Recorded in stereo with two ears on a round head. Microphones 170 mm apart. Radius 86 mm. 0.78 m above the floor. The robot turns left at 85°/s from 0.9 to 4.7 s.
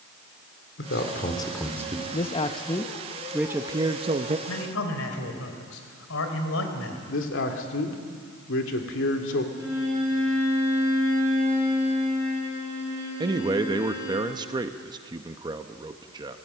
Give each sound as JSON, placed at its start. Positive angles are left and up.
{"t": 0.8, "sound": "a man speaking", "side_deg": 60, "distance_m": 2.0}
{"t": 2.1, "sound": "a man speaking", "side_deg": 30, "distance_m": 0.8}
{"t": 4.5, "sound": "a man speaking", "side_deg": 80, "distance_m": 3.5}
{"t": 7.1, "sound": "a man speaking", "side_deg": 70, "distance_m": 2.5}
{"t": 9.6, "sound": "a violin", "side_deg": -15, "distance_m": 6.0}
{"t": 13.2, "sound": "a man speaking", "side_deg": -20, "distance_m": 0.9}